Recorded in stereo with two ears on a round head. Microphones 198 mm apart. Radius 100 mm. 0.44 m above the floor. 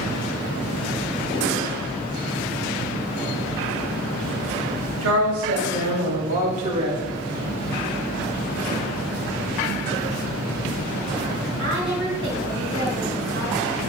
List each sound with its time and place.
5.0 s a woman speaking: 60° right (ahead or behind), 3 m; by 7.0 s 20° right (ahead or behind), 1.4 m
11.6 s a woman speaking: 65° right (ahead or behind), 2.5 m